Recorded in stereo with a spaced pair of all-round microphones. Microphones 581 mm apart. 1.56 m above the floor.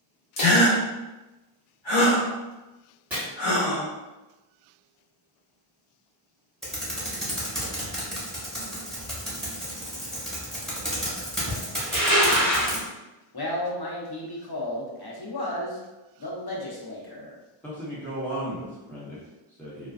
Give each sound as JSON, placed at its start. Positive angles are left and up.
{"t": 0.4, "sound": "a gasp", "side_deg": 50, "distance_m": 0.8}
{"t": 3.1, "sound": "chopping", "side_deg": -5, "distance_m": 1.6}
{"t": 6.6, "sound": "typing on a keyboard", "side_deg": 0, "distance_m": 0.8}
{"t": 11.8, "sound": "crushing", "side_deg": 10, "distance_m": 1.0}
{"t": 13.3, "sound": "a man speaking", "side_deg": 40, "distance_m": 0.6}
{"t": 17.6, "sound": "a man speaking", "side_deg": 5, "distance_m": 0.9}